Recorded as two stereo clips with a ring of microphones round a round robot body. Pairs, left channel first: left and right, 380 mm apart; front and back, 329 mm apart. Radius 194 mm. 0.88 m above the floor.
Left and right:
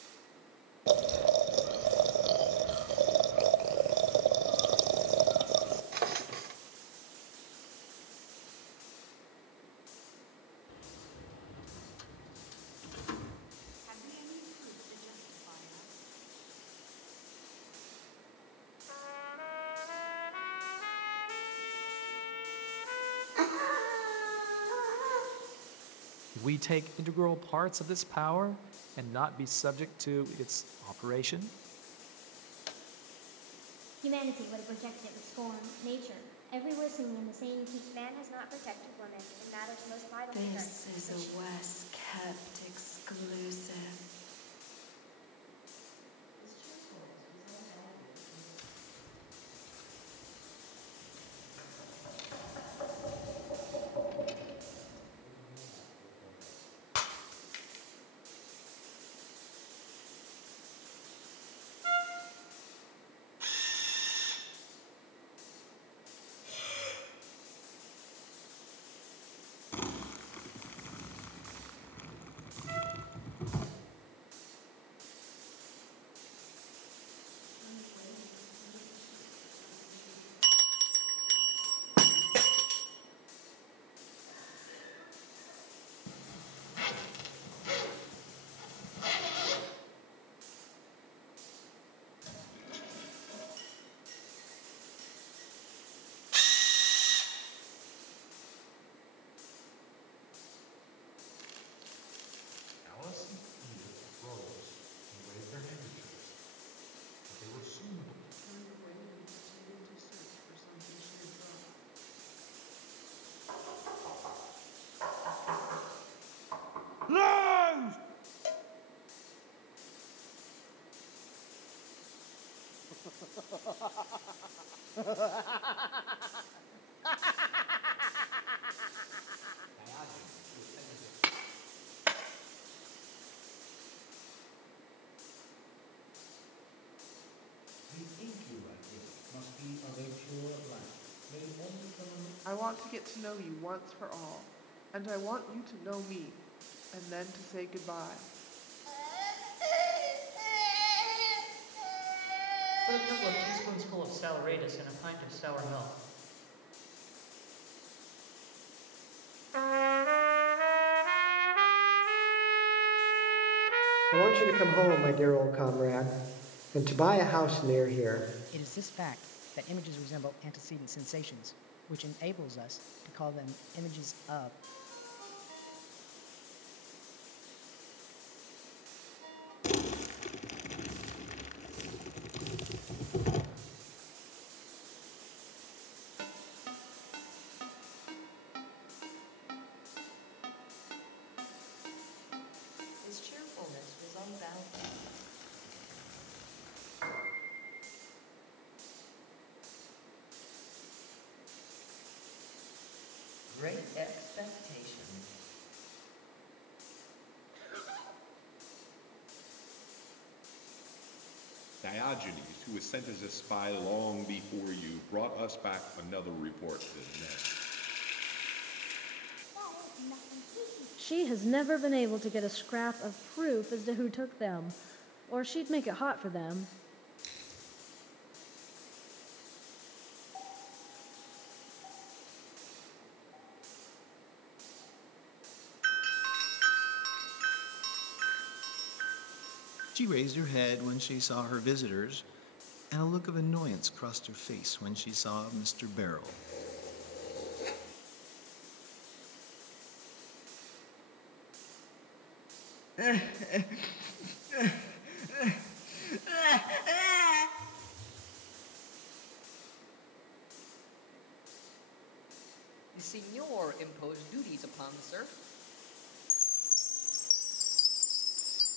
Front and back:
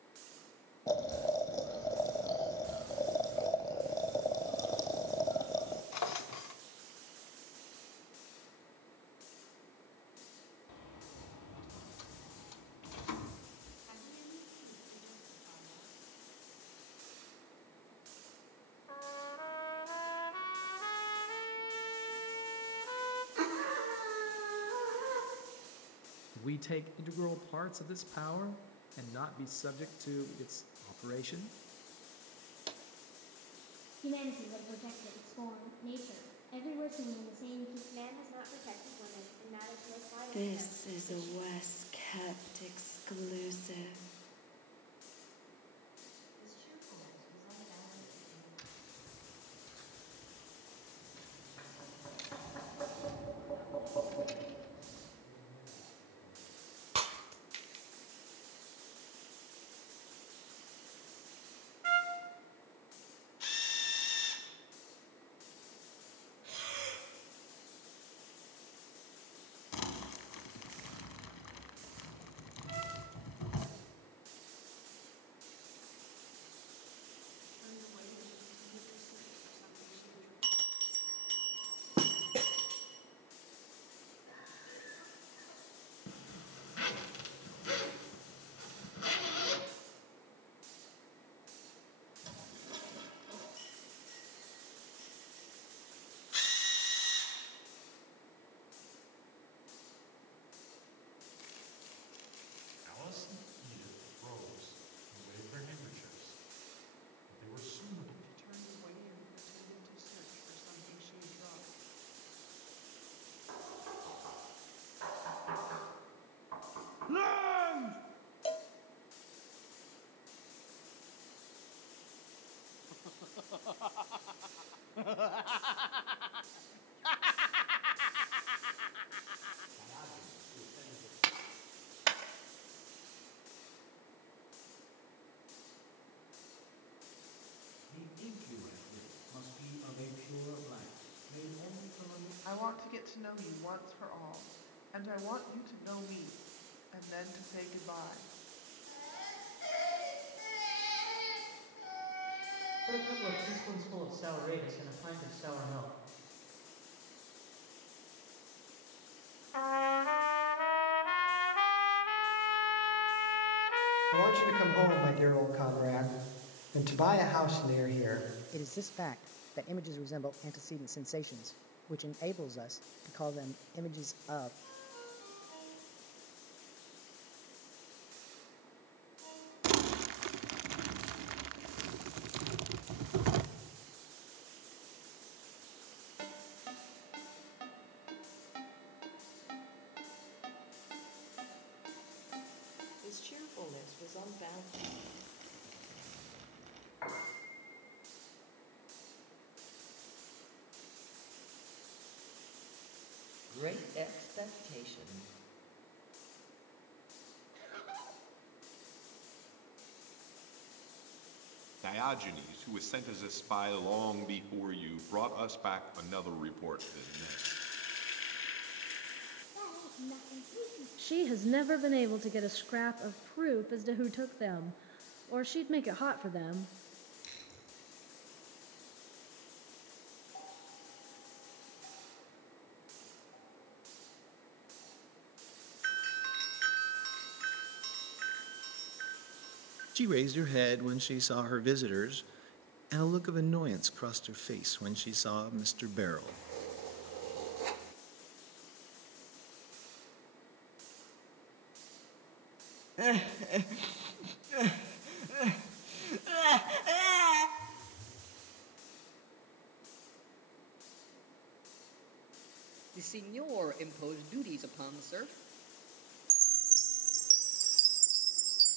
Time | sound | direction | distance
0.9 | boiling | 80° right | 0.8 m
5.9 | a drawer | 30° right | 0.6 m
10.7 | a sliding door | 30° left | 1.1 m
13.9 | a woman speaking | 50° right | 2.5 m
18.9 | a trumpet | 80° left | 1.4 m
23.4 | a scream | 125° right | 2.5 m
26.4 | a man speaking | 55° right | 0.6 m
32.7 | a drawer | 105° left | 1.4 m
34.0 | a woman speaking | 75° right | 1.8 m
37.9 | a woman speaking | 105° right | 2.5 m
40.3 | a woman speaking | 65° left | 2.0 m
46.4 | a woman speaking | 30° left | 9.5 m
48.6 | tapping | 80° left | 5 m
55.2 | a man speaking | 15° left | 9 m
57.0 | breaking glass | 105° left | 1.4 m
61.8 | a trumpet | 170° right | 2.0 m
63.4 | a drill | 5° right | 3 m
66.4 | breathing | 160° left | 4 m
69.7 | crumpling | 5° left | 1.4 m
72.7 | a trumpet | 105° right | 5 m
77.4 | a woman speaking | 150° left | 6.5 m
80.4 | a bell | 105° right | 1.3 m
84.3 | a cough | 45° left | 5.5 m
86.1 | a zipper | 50° left | 1.9 m
92.2 | a toilet flushing | 100° left | 5.5 m
93.6 | a clink | 45° right | 7.5 m
96.3 | a drill | 60° right | 3.5 m
101.4 | crumpling | 35° right | 4 m
102.8 | a man speaking | 175° left | 5.5 m
108.2 | a woman speaking | 150° left | 3.5 m
113.5 | knocking | 125° right | 4 m
117.1 | a shout | 125° right | 0.7 m
118.5 | a cowbell | 70° left | 0.9 m
122.9 | laughter | 10° left | 0.7 m
129.8 | a man speaking | 100° right | 3.5 m
131.2 | a clap | 175° right | 1.7 m
137.9 | a man speaking | 15° left | 5 m
142.4 | a woman speaking | straight ahead | 1.9 m
148.9 | a baby crying | 65° right | 3 m
152.9 | a man speaking | 100° right | 4 m
159.5 | a trumpet | 25° right | 1.0 m
164.1 | a man speaking | 5° left | 3 m
168.5 | a man speaking | 80° left | 0.7 m
174.6 | a ringtone | 75° right | 6.5 m
179.6 | crumpling | 160° left | 0.7 m
186.2 | a ringtone | 145° right | 2 m
193.0 | a woman speaking | 70° left | 2.5 m
194.7 | crumpling | 110° left | 3 m
197.0 | a piano | 30° right | 3.5 m
203.5 | a woman speaking | 105° left | 4 m
207.5 | laughter | 150° right | 1.2 m
211.8 | a man speaking | 155° left | 1.8 m
216.8 | frying | 50° left | 0.8 m
219.6 | a woman speaking | 60° left | 1.6 m
221.0 | a woman speaking | straight behind | 0.5 m
227.2 | scissors | 45° right | 9.5 m
230.3 | a bell | 65° left | 3.5 m
235.8 | a doorbell | 130° right | 1.5 m
239.9 | a man speaking | 130° left | 0.7 m
246.3 | keys jangling | 155° left | 1.0 m
253.0 | crying | 130° left | 0.9 m
257.6 | a phone buzzing | 45° left | 4 m
262.9 | a man speaking | 115° left | 1.3 m
266.3 | a chime | 150° left | 0.9 m